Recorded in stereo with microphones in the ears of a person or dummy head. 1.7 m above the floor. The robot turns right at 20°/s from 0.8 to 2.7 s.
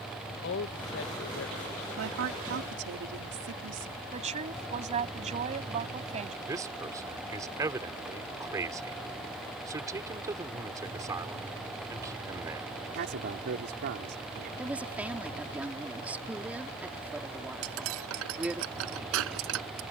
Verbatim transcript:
My heart palpitated in the sickness. The truth was that the joy of Buckle Cage. This person is evidently crazy. So take him to the lunatic asylum and keep him there. Cassidy heard his cries. There was a family of young wolves who lived at the foot of the waterfall. We're the...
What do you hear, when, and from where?
0.4 s a man speaking: 60° left (ahead or behind); by 1.7 s 65° left (ahead or behind)
2.0 s a woman speaking: 80° right; by 4.0 s 65° right (ahead or behind)
4.1 s a woman speaking: 35° right (ahead or behind)
6.4 s a man speaking: 20° right (ahead or behind)
12.9 s a man speaking: 50° right (ahead or behind)
14.6 s a woman speaking: 10° right (ahead or behind)
17.6 s cutlery clinking: 85° right